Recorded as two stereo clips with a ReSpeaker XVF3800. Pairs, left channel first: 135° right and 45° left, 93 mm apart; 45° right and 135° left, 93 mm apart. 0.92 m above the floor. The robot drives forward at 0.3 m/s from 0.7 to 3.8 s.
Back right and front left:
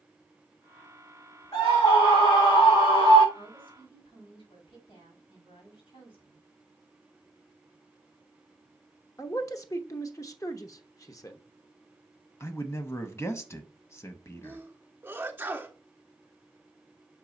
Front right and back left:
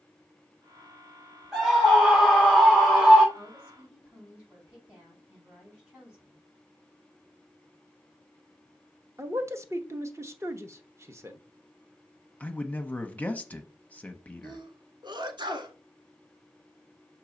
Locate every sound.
1.5 s a scream: 140° right, 2.5 m; by 3.2 s 145° right, 3 m
3.3 s a woman speaking: 145° right, 5 m
9.2 s a man speaking: 175° right, 0.8 m
12.4 s a man speaking: 105° right, 0.8 m
14.4 s a sneeze: 110° left, 1.4 m